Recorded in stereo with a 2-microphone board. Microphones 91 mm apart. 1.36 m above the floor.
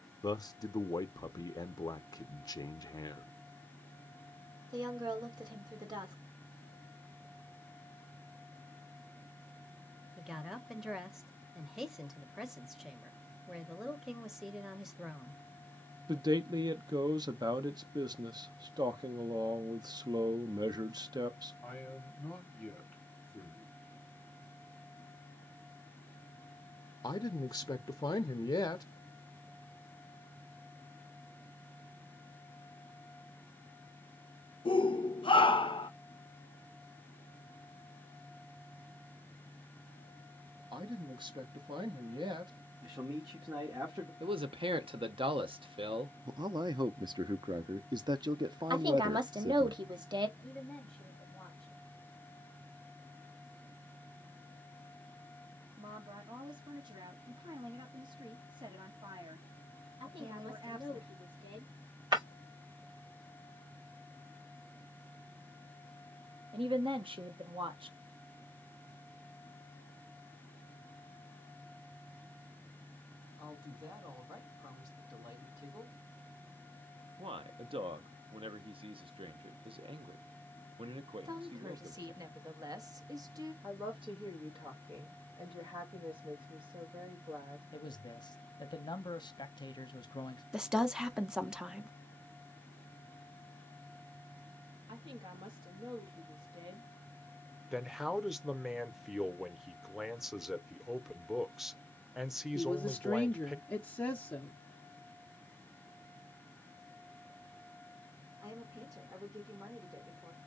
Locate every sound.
0.2 s a man speaking: 45° left (ahead or behind), 0.5 m
4.7 s a woman speaking: 50° right (ahead or behind), 1.7 m
10.2 s a woman speaking: 5° right (ahead or behind), 1.0 m
16.1 s a man speaking: 50° right (ahead or behind), 0.6 m
21.6 s a man speaking: 15° left (ahead or behind), 0.9 m
27.0 s a man speaking: 45° left (ahead or behind), 0.6 m
34.6 s a shout: 70° left (ahead or behind), 0.5 m
40.7 s a man speaking: 60° right (ahead or behind), 1.1 m
42.8 s a man speaking: 40° right (ahead or behind), 1.3 m
44.2 s a man speaking: 75° right (ahead or behind), 0.8 m
46.2 s a man speaking: 55° right (ahead or behind), 0.5 m
48.7 s a woman speaking: 55° right (ahead or behind), 0.8 m
50.4 s a woman speaking: 5° left (ahead or behind), 1.0 m
55.8 s a woman speaking: 55° right (ahead or behind), 1.5 m
60.0 s a woman speaking: 70° right (ahead or behind), 2.5 m
62.1 s breaking glass: 55° right (ahead or behind), 2 m
66.5 s a woman speaking: 70° right (ahead or behind), 0.8 m
73.4 s a woman speaking: 50° right (ahead or behind), 2.5 m
77.2 s a man speaking: 80° right, 0.6 m
81.2 s a woman speaking: 45° right (ahead or behind), 0.9 m
83.6 s a woman speaking: 70° right (ahead or behind), 1.8 m
87.7 s a man speaking: 55° left (ahead or behind), 0.7 m
90.5 s a woman speaking: 5° right (ahead or behind), 0.7 m
94.9 s a woman speaking: 65° right (ahead or behind), 1.4 m
97.7 s a man speaking: 5° right (ahead or behind), 0.5 m
102.5 s a woman speaking: 15° left (ahead or behind), 0.6 m
108.4 s a woman speaking: 35° right (ahead or behind), 1.3 m